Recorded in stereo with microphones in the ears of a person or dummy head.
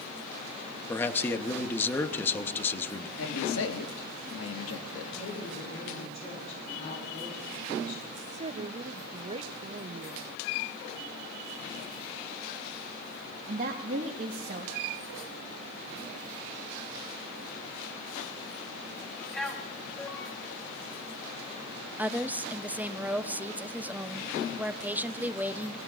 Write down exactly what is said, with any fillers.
Perhaps he had really deserved his hostess's rebuke. And he saved it when he rejected it. And that really is so. Others, in the same row of seats as his own, were patiently waiting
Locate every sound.
0.9 s a man speaking: 10° left (ahead or behind), 0.8 m
3.2 s a man speaking: 85° left, 1.5 m
5.0 s a woman speaking: 40° left (ahead or behind), 8.5 m
8.1 s a woman speaking: 30° right (ahead or behind), 0.7 m
13.5 s a woman speaking: 50° right (ahead or behind), 1.5 m
19.3 s a man speaking: centre (ahead or behind), 3 m
22.0 s a woman speaking: 10° right (ahead or behind), 0.6 m